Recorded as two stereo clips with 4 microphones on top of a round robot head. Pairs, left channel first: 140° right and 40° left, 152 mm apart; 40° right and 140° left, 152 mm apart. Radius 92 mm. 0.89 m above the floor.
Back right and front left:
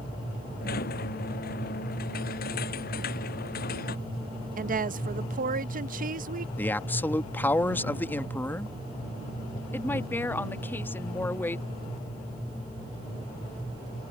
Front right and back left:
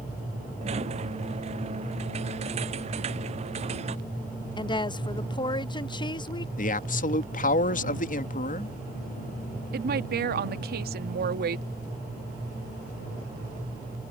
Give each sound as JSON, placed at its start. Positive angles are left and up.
{"t": 0.6, "sound": "a squeak", "azimuth_deg": -170}
{"t": 4.6, "sound": "a woman speaking", "azimuth_deg": 20}
{"t": 6.6, "sound": "a man speaking", "azimuth_deg": -65}
{"t": 9.7, "sound": "a woman speaking", "azimuth_deg": 140}